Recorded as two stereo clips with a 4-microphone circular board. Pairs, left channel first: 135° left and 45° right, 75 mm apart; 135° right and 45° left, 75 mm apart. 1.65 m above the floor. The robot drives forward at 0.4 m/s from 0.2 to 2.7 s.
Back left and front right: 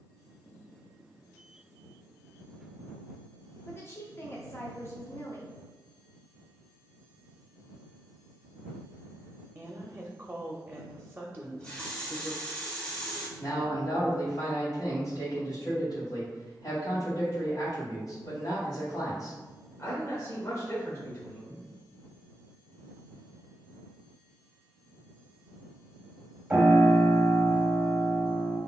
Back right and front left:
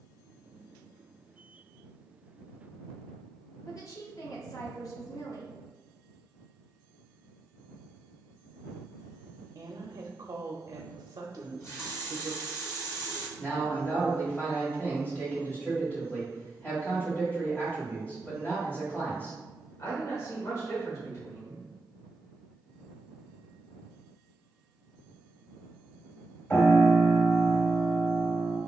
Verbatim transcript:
But the chief thing at Cypress was Millie. Anna had called at the Suttons to dis- Now, undoubtedly finite things, taken distributively, have contradictory attributes, but not as a class. I do not see much difference between...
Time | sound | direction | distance
3.7 | a woman speaking | 170° right | 0.6 m
9.6 | a woman speaking | 25° left | 0.6 m
11.4 | a running tap | 155° right | 1.1 m
13.4 | a man speaking | 160° left | 2 m
19.8 | a man speaking | 175° right | 1.3 m
26.5 | a piano | 105° right | 1.7 m